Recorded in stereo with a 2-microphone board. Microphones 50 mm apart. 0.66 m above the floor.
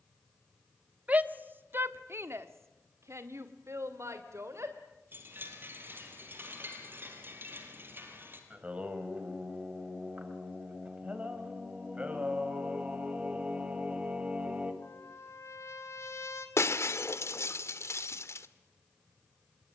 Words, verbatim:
Mister Penis, can you fill my donut? Hello. Hello. Hello.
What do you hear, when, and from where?
1.1 s a shout: 30° right (ahead or behind), 1.3 m; by 4.8 s 65° right (ahead or behind), 2.5 m
5.1 s a chime: 45° right (ahead or behind), 4 m
8.5 s singing: 25° right (ahead or behind), 3 m
14.8 s a trumpet: 70° left (ahead or behind), 3 m
16.6 s breaking glass: 60° left (ahead or behind), 1.3 m